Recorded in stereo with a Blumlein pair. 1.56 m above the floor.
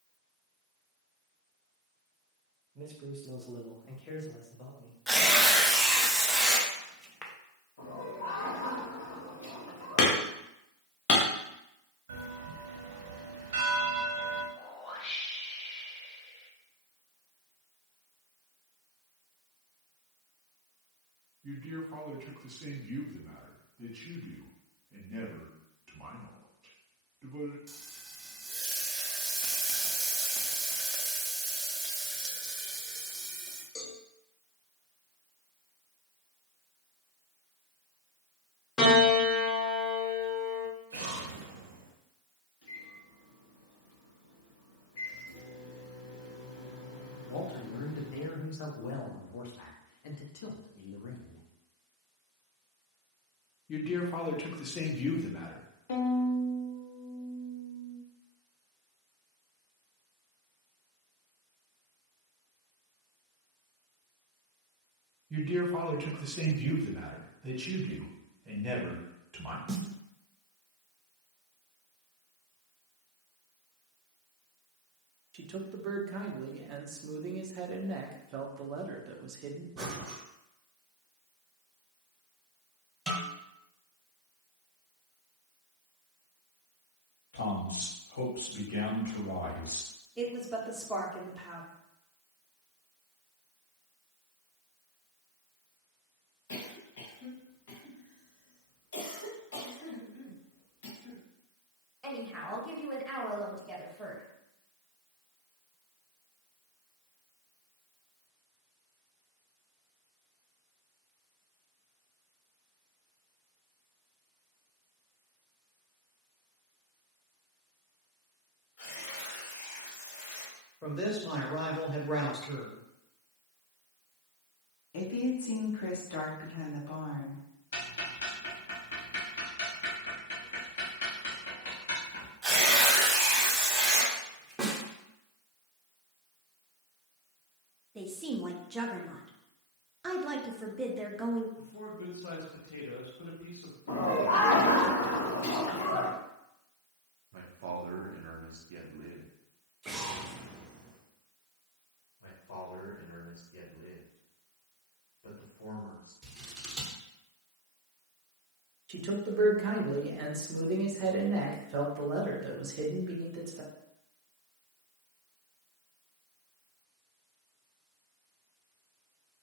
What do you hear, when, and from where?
2.8 s a man speaking: 25° right, 0.9 m; by 5.0 s 45° left, 1.1 m
5.1 s tearing paper: 5° right, 0.5 m
7.8 s laughter: 60° left, 1.2 m
10.0 s hammering: 40° left, 0.6 m
12.1 s a bell: 60° right, 0.8 m
14.6 s a whoosh: 35° left, 0.7 m
21.4 s a man speaking: 30° right, 1.1 m
27.7 s frying: 20° right, 0.6 m
33.8 s a cowbell: 25° left, 0.7 m
38.8 s a piano: 25° left, 0.9 m
40.9 s an explosion: 70° right, 0.7 m
42.6 s a microwave: 45° left, 1.1 m
47.3 s a man speaking: 50° left, 0.7 m
53.7 s a man speaking: 25° left, 0.7 m
55.9 s a violin: 50° left, 0.7 m
65.3 s a man speaking: 15° right, 1.2 m
69.7 s a snare drum: 30° right, 0.7 m
75.3 s a man speaking: 40° right, 0.6 m
79.8 s breathing: 35° right, 0.8 m
83.1 s a snare drum: 10° right, 1.2 m
87.3 s a man speaking: 65° left, 1.3 m
90.2 s a woman speaking: straight ahead, 0.9 m
96.5 s a cough: 60° left, 1.3 m
102.0 s a woman speaking: 5° right, 1.2 m
118.8 s tearing paper: 55° left, 1.0 m
120.8 s a man speaking: 15° left, 1.0 m
124.9 s a woman speaking: 55° left, 0.8 m
127.7 s ticking: 65° left, 0.9 m
132.4 s tearing paper: 15° right, 1.1 m
134.6 s a snare drum: 5° right, 1.0 m
137.9 s a woman speaking: 10° right, 0.6 m
141.6 s a man speaking: 60° left, 0.7 m
143.9 s laughter: 60° left, 0.8 m
147.3 s a man speaking: 55° right, 0.5 m
149.8 s an explosion: 25° right, 0.6 m
152.2 s a man speaking: 65° left, 1.2 m
156.2 s scissors: 5° right, 1.0 m
158.9 s a man speaking: 40° right, 0.7 m